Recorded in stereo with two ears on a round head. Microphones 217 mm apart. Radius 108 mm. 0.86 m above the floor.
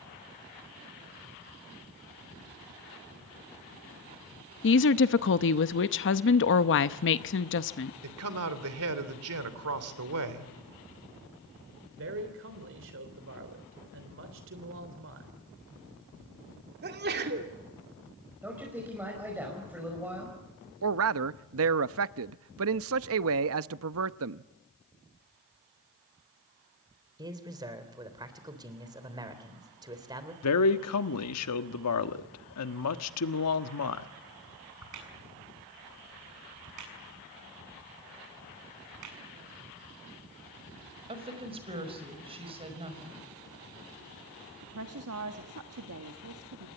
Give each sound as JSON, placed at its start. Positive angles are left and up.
{"t": 4.6, "sound": "a woman speaking", "side_deg": 50, "distance_m": 0.8}
{"t": 8.0, "sound": "a man speaking", "side_deg": -65, "distance_m": 3.0}
{"t": 12.0, "sound": "a man speaking", "side_deg": -55, "distance_m": 3.0}
{"t": 16.8, "sound": "a sneeze", "side_deg": -45, "distance_m": 3.0}
{"t": 18.4, "sound": "a man speaking", "side_deg": -10, "distance_m": 5.0}
{"t": 20.8, "sound": "a man speaking", "side_deg": -60, "distance_m": 0.8}
{"t": 27.2, "sound": "a man speaking", "side_deg": -15, "distance_m": 3.5}
{"t": 30.4, "sound": "a man speaking", "side_deg": 70, "distance_m": 1.5}
{"t": 34.8, "sound": "a crack", "side_deg": -85, "distance_m": 7.0}
{"t": 41.1, "sound": "a woman speaking", "side_deg": -25, "distance_m": 5.5}
{"t": 44.6, "sound": "a woman speaking", "side_deg": -65, "distance_m": 1.6}